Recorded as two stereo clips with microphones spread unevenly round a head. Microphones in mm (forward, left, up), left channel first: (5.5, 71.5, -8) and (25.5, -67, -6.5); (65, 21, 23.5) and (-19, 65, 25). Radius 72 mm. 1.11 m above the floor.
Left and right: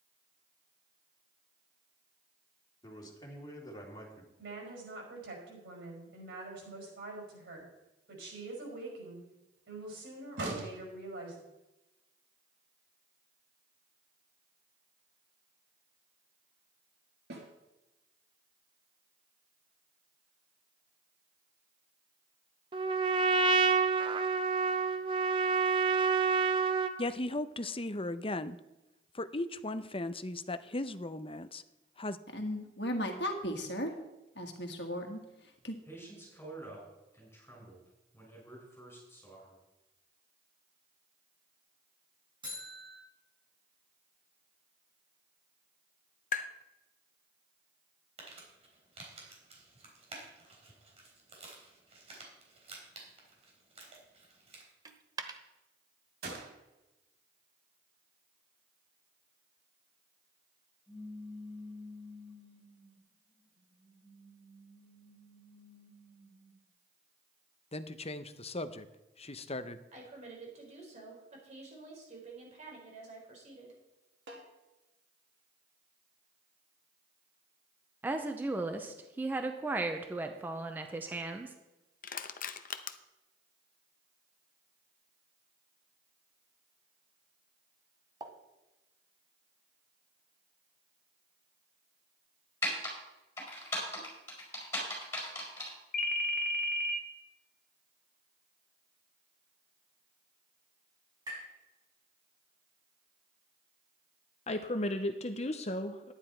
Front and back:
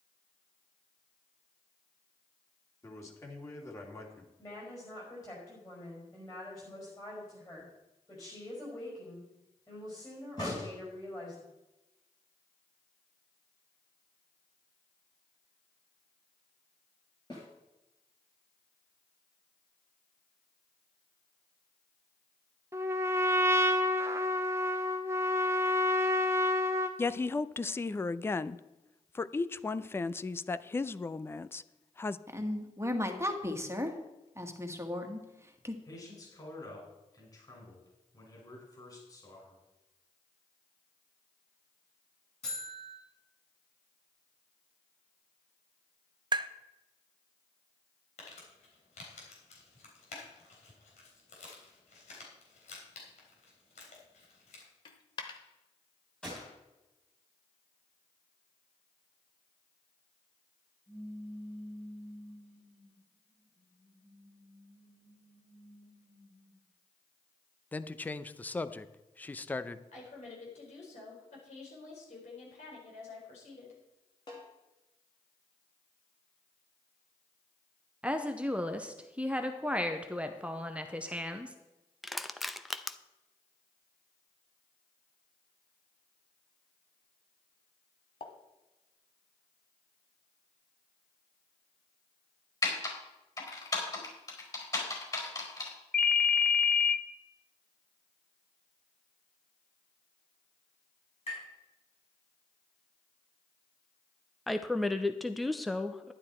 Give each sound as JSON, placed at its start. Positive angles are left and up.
{"t": 2.8, "sound": "a man speaking", "azimuth_deg": 35, "distance_m": 2.5}
{"t": 4.4, "sound": "a woman speaking", "azimuth_deg": -95, "distance_m": 5.0}
{"t": 10.4, "sound": "a crack", "azimuth_deg": -95, "distance_m": 3.5}
{"t": 17.3, "sound": "a snare drum", "azimuth_deg": -95, "distance_m": 3.5}
{"t": 22.7, "sound": "a trumpet", "azimuth_deg": -140, "distance_m": 0.6}
{"t": 27.0, "sound": "a woman speaking", "azimuth_deg": 40, "distance_m": 0.5}
{"t": 32.3, "sound": "a woman speaking", "azimuth_deg": 90, "distance_m": 1.6}
{"t": 35.9, "sound": "a man speaking", "azimuth_deg": 25, "distance_m": 6.0}
{"t": 42.4, "sound": "a buzzer", "azimuth_deg": -25, "distance_m": 7.0}
{"t": 46.3, "sound": "tapping", "azimuth_deg": 125, "distance_m": 0.6}
{"t": 48.2, "sound": "crumpling", "azimuth_deg": -35, "distance_m": 3.5}
{"t": 54.9, "sound": "a dropped coin", "azimuth_deg": -35, "distance_m": 1.0}
{"t": 56.2, "sound": "a gunshot", "azimuth_deg": -110, "distance_m": 3.0}
{"t": 60.9, "sound": "a pop", "azimuth_deg": 0, "distance_m": 4.5}
{"t": 67.7, "sound": "a man speaking", "azimuth_deg": 45, "distance_m": 0.7}
{"t": 69.9, "sound": "a woman speaking", "azimuth_deg": -40, "distance_m": 4.5}
{"t": 74.3, "sound": "a snare drum", "azimuth_deg": -80, "distance_m": 2.5}
{"t": 78.0, "sound": "a woman speaking", "azimuth_deg": -145, "distance_m": 0.7}
{"t": 82.0, "sound": "crushing", "azimuth_deg": 65, "distance_m": 0.6}
{"t": 88.2, "sound": "a pop", "azimuth_deg": -30, "distance_m": 1.3}
{"t": 92.6, "sound": "typing on a keyboard", "azimuth_deg": 25, "distance_m": 4.5}
{"t": 95.9, "sound": "a ringtone", "azimuth_deg": 60, "distance_m": 1.2}
{"t": 101.3, "sound": "tapping", "azimuth_deg": -15, "distance_m": 6.5}
{"t": 104.5, "sound": "a woman speaking", "azimuth_deg": 60, "distance_m": 0.6}